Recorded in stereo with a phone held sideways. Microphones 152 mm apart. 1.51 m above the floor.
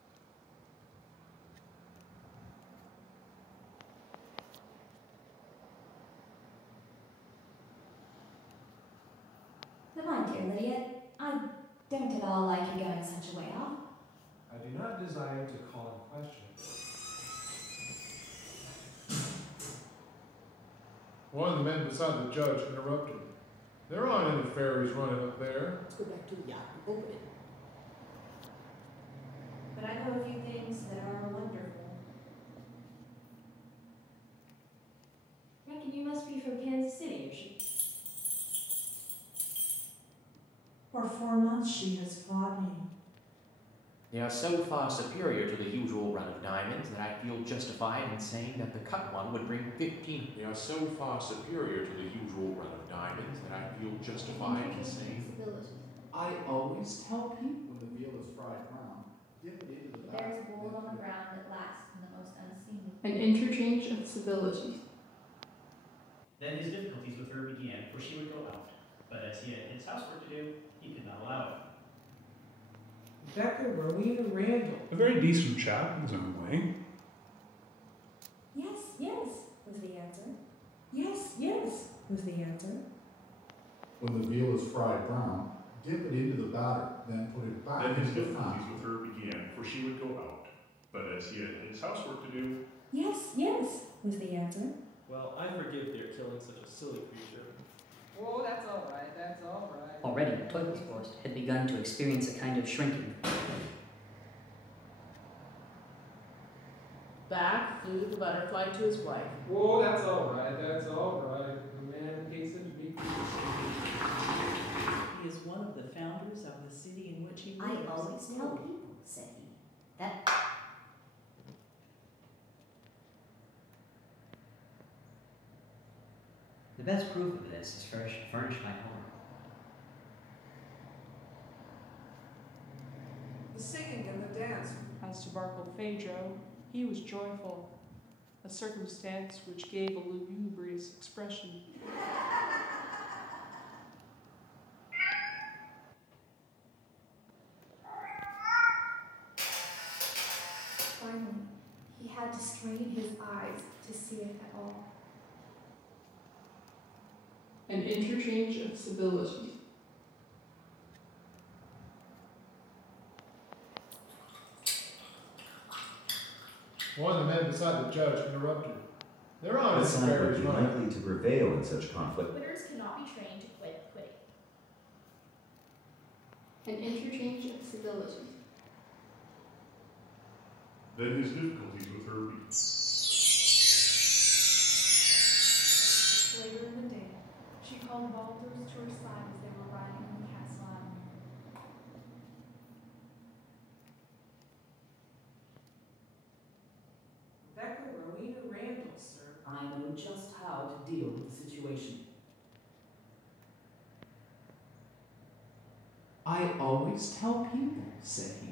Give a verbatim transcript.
Never mind, dear Lydia. I don't at all like you going such a way off. I do not desire to call in question. One of the men beside the judge interrupted. There aren't any ferries running up there. Let's go back to the yacht and open it. But I know a few things that are wonderful. Reckon you must be from Kansas City, is she? For four months she has fought me. They are so far superior to the usual run of diamonds that I feel justified in saying that the cut one would bring fifteen. They are so far superior to the usual run of diamonds that I feel justified in saying. I always tell people when the veal is fried brown, dip it into the back. There's gold on the ground that lasts in the most unseemly. An interchange of civilities. Then his difficulties with her began, for she would go out, but as he had his housework to do, he could not allow it. Becker, Rowena, Randall. A very decent chap in his own way. Yes, yes, was the answer. Yes, yes, was the answer. When the veal is fried brown, dip it into the batter, then put it back. Then his difficulties with her began, for she would go out, but as he had his housework to do. Yes, yes, was the answer. Well, I forgive their killing such a silly creature. Oh, that's all right, that's all right. Already, Teufelsborst had begun to experience a kind of shrinking. Back flew the butterfly to his wife. Whoa, that's all right, that's all right. The man takes it to be. He is one of the founders of the city in which he lives. I always tell people, said he, that... The best proof of this is furnished by Homer. The singing and the dance. As to Barkle Phaedro, he was joyful, a circumstance which gave a lugubrious expression. Finally, he had to strain his eyes to see it at all. An interchange of civilities. One of the men beside the judge interrupted. There are no side would be likely to prevail in such conflict. Quitters cannot be trained to quit quitting. An interchange of civilities. Then his difficulties with her be. Later in the day, she called Walters to her side as they were riding in the castle avenue. Rebecca Rowena Randall, sir. I know just how to deal with the situation. I always tell people, said he.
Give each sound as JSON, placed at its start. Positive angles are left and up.
{"t": 9.9, "sound": "a woman speaking", "side_deg": 25, "distance_m": 1.7}
{"t": 14.5, "sound": "a man speaking", "side_deg": 30, "distance_m": 2.5}
{"t": 16.6, "sound": "a squeak", "side_deg": 40, "distance_m": 1.9}
{"t": 21.3, "sound": "a man speaking", "side_deg": 15, "distance_m": 0.9}
{"t": 25.9, "sound": "a man speaking", "side_deg": -45, "distance_m": 0.6}
{"t": 29.8, "sound": "a woman speaking", "side_deg": 15, "distance_m": 1.9}
{"t": 35.7, "sound": "a woman speaking", "side_deg": 40, "distance_m": 1.7}
{"t": 37.6, "sound": "keys jangling", "side_deg": 40, "distance_m": 0.7}
{"t": 40.9, "sound": "a woman speaking", "side_deg": 55, "distance_m": 1.8}
{"t": 44.1, "sound": "a man speaking", "side_deg": 25, "distance_m": 0.8}
{"t": 50.4, "sound": "a man speaking", "side_deg": 30, "distance_m": 0.8}
{"t": 54.3, "sound": "a woman speaking", "side_deg": -55, "distance_m": 0.5}
{"t": 56.1, "sound": "a woman speaking", "side_deg": 45, "distance_m": 1.8}
{"t": 57.7, "sound": "a man speaking", "side_deg": 30, "distance_m": 1.9}
{"t": 60.0, "sound": "a woman speaking", "side_deg": -50, "distance_m": 0.8}
{"t": 63.0, "sound": "a woman speaking", "side_deg": 15, "distance_m": 0.8}
{"t": 66.4, "sound": "a man speaking", "side_deg": 50, "distance_m": 2.0}
{"t": 73.2, "sound": "a woman speaking", "side_deg": 80, "distance_m": 1.1}
{"t": 74.9, "sound": "a man speaking", "side_deg": -60, "distance_m": 0.6}
{"t": 78.5, "sound": "a woman speaking", "side_deg": -15, "distance_m": 1.0}
{"t": 80.9, "sound": "a woman speaking", "side_deg": 75, "distance_m": 0.8}
{"t": 84.0, "sound": "a man speaking", "side_deg": 35, "distance_m": 2.5}
{"t": 87.8, "sound": "a man speaking", "side_deg": -15, "distance_m": 1.5}
{"t": 92.9, "sound": "a woman speaking", "side_deg": -55, "distance_m": 0.7}
{"t": 95.1, "sound": "a man speaking", "side_deg": 55, "distance_m": 0.8}
{"t": 98.2, "sound": "a woman speaking", "side_deg": 5, "distance_m": 1.0}
{"t": 100.0, "sound": "a man speaking", "side_deg": 5, "distance_m": 0.9}
{"t": 103.2, "sound": "a squeak", "side_deg": 10, "distance_m": 1.8}
{"t": 107.3, "sound": "a woman speaking", "side_deg": 30, "distance_m": 0.8}
{"t": 109.5, "sound": "a woman speaking", "side_deg": 35, "distance_m": 2.5}
{"t": 113.0, "sound": "boiling", "side_deg": -15, "distance_m": 0.9}
{"t": 115.1, "sound": "a woman speaking", "side_deg": 55, "distance_m": 0.8}
{"t": 117.6, "sound": "a woman speaking", "side_deg": 15, "distance_m": 1.1}
{"t": 120.3, "sound": "a clap", "side_deg": -30, "distance_m": 1.0}
{"t": 126.8, "sound": "a man speaking", "side_deg": 75, "distance_m": 0.9}
{"t": 133.5, "sound": "a woman speaking", "side_deg": 55, "distance_m": 1.0}
{"t": 135.0, "sound": "a woman speaking", "side_deg": 5, "distance_m": 0.6}
{"t": 141.7, "sound": "laughter", "side_deg": 60, "distance_m": 1.4}
{"t": 144.9, "sound": "a cat meowing", "side_deg": -5, "distance_m": 2.0}
{"t": 149.4, "sound": "a camera shutter", "side_deg": 60, "distance_m": 1.4}
{"t": 151.0, "sound": "a woman speaking", "side_deg": -25, "distance_m": 1.0}
{"t": 157.7, "sound": "a woman speaking", "side_deg": 35, "distance_m": 2.5}
{"t": 163.9, "sound": "chewing", "side_deg": 35, "distance_m": 0.9}
{"t": 167.0, "sound": "a man speaking", "side_deg": -30, "distance_m": 0.9}
{"t": 169.7, "sound": "a man speaking", "side_deg": -5, "distance_m": 0.9}
{"t": 172.3, "sound": "a woman speaking", "side_deg": 80, "distance_m": 1.0}
{"t": 176.7, "sound": "a woman speaking", "side_deg": 30, "distance_m": 0.9}
{"t": 180.9, "sound": "a man speaking", "side_deg": 35, "distance_m": 1.1}
{"t": 182.5, "sound": "a chime", "side_deg": 45, "distance_m": 1.3}
{"t": 186.3, "sound": "a woman speaking", "side_deg": 30, "distance_m": 1.2}
{"t": 191.6, "sound": "a camera shutter", "side_deg": 10, "distance_m": 1.3}
{"t": 197.4, "sound": "a woman speaking", "side_deg": 15, "distance_m": 1.8}
{"t": 199.4, "sound": "a man speaking", "side_deg": 40, "distance_m": 2.0}
{"t": 206.2, "sound": "a woman speaking", "side_deg": 55, "distance_m": 0.7}